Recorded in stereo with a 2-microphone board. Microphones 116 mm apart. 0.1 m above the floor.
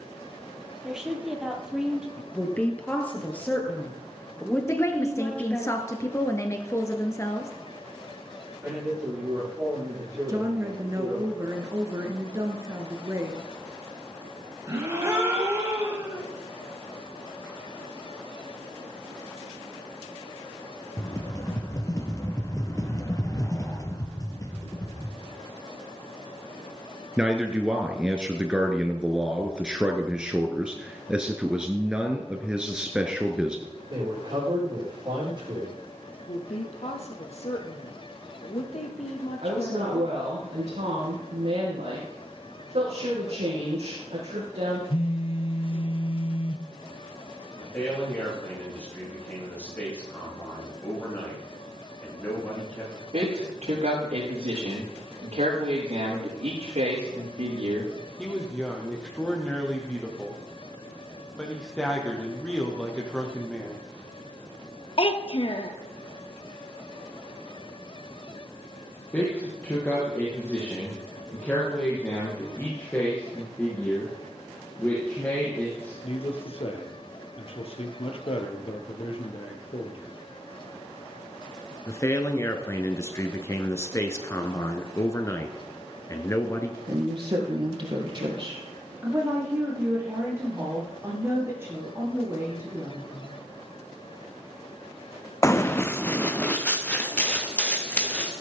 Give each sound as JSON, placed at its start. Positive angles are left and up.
{"t": 0.8, "sound": "a woman speaking", "side_deg": -5, "distance_m": 3.0}
{"t": 2.2, "sound": "a woman speaking", "side_deg": 15, "distance_m": 2.5}
{"t": 4.7, "sound": "a woman speaking", "side_deg": 25, "distance_m": 1.5}
{"t": 8.6, "sound": "a man speaking", "side_deg": -25, "distance_m": 8.0}
{"t": 10.3, "sound": "a woman speaking", "side_deg": -25, "distance_m": 1.5}
{"t": 14.7, "sound": "a gasp", "side_deg": -25, "distance_m": 3.0}
{"t": 21.0, "sound": "a rattle", "side_deg": 30, "distance_m": 1.8}
{"t": 27.2, "sound": "a man speaking", "side_deg": -10, "distance_m": 1.2}
{"t": 33.9, "sound": "a man speaking", "side_deg": -45, "distance_m": 5.5}
{"t": 36.1, "sound": "a woman speaking", "side_deg": 65, "distance_m": 2.5}
{"t": 39.4, "sound": "a woman speaking", "side_deg": -70, "distance_m": 5.0}
{"t": 44.9, "sound": "a phone buzzing", "side_deg": 55, "distance_m": 0.9}
{"t": 47.6, "sound": "a man speaking", "side_deg": 15, "distance_m": 7.5}
{"t": 53.1, "sound": "a man speaking", "side_deg": -70, "distance_m": 7.5}
{"t": 58.2, "sound": "a man speaking", "side_deg": 5, "distance_m": 3.0}
{"t": 65.0, "sound": "a child speaking", "side_deg": 55, "distance_m": 1.4}
{"t": 69.1, "sound": "a man speaking", "side_deg": 15, "distance_m": 4.0}
{"t": 76.0, "sound": "a man speaking", "side_deg": 55, "distance_m": 2.0}
{"t": 81.9, "sound": "a man speaking", "side_deg": 25, "distance_m": 1.1}
{"t": 86.9, "sound": "a woman speaking", "side_deg": -45, "distance_m": 4.0}
{"t": 89.0, "sound": "a woman speaking", "side_deg": -25, "distance_m": 7.0}
{"t": 95.4, "sound": "running footsteps", "side_deg": 25, "distance_m": 0.5}